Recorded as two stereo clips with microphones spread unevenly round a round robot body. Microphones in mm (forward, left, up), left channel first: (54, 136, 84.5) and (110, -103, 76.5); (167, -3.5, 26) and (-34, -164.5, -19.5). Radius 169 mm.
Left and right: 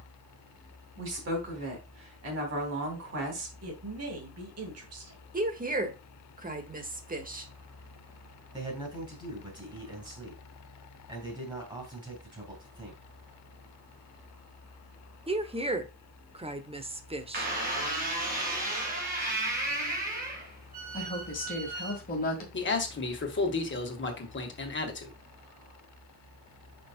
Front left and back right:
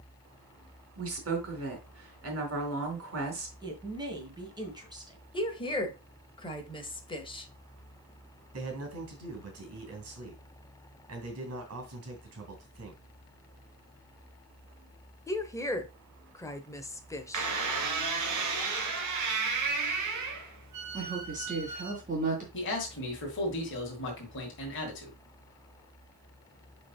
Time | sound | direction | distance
1.0 | a woman speaking | 115° right | 3.5 m
3.6 | a woman speaking | 70° right | 2.5 m
5.3 | a woman speaking | 35° right | 1.6 m
8.5 | a man speaking | 150° right | 3 m
15.3 | a woman speaking | 50° right | 1.1 m
17.3 | a squeak | 140° right | 1.9 m
20.9 | a woman speaking | 160° left | 2.5 m
22.5 | a man speaking | 85° left | 1.8 m